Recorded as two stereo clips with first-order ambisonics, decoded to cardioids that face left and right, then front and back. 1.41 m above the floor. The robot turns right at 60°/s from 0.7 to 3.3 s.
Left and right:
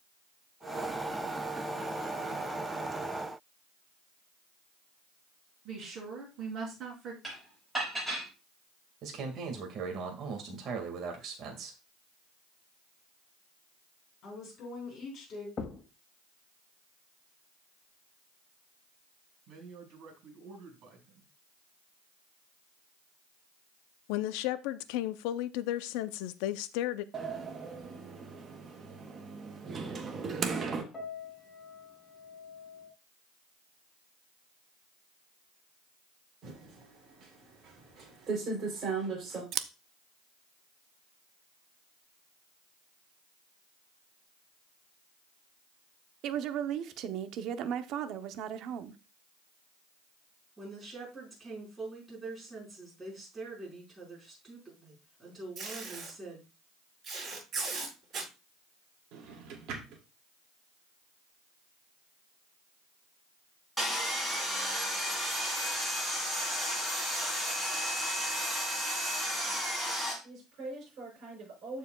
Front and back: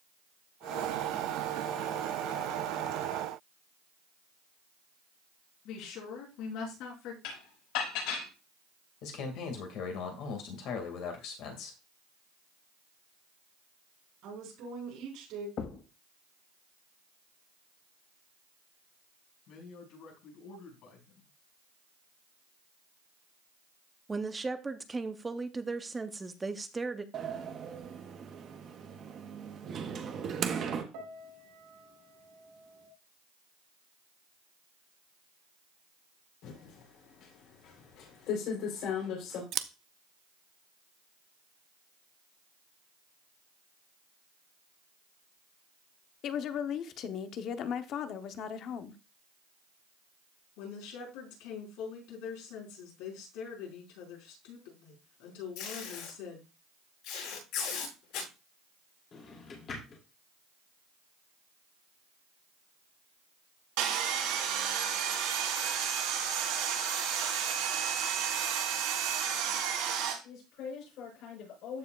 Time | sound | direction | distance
5.7 | a woman speaking | 35° right | 4.5 m
7.2 | dishes clattering | 10° right | 4.5 m
9.0 | a man speaking | 35° right | 1.8 m
14.2 | a woman speaking | 145° left | 6.5 m
15.6 | a thud | 30° left | 0.9 m
19.5 | a man speaking | 45° right | 5.5 m
24.1 | a woman speaking | 100° left | 0.6 m
27.1 | a sliding door | 140° right | 0.8 m
30.9 | a piano | 165° left | 2 m
36.4 | typing on a keyboard | 35° right | 3 m
39.5 | scissors | 135° right | 0.5 m
46.2 | a woman speaking | 50° right | 0.7 m
50.6 | a woman speaking | 10° right | 4.5 m
55.5 | tape being pulled | 30° right | 6.5 m
59.1 | a drawer | 60° right | 2 m
63.8 | sawing | 175° right | 3.5 m
70.2 | a woman speaking | 35° right | 6 m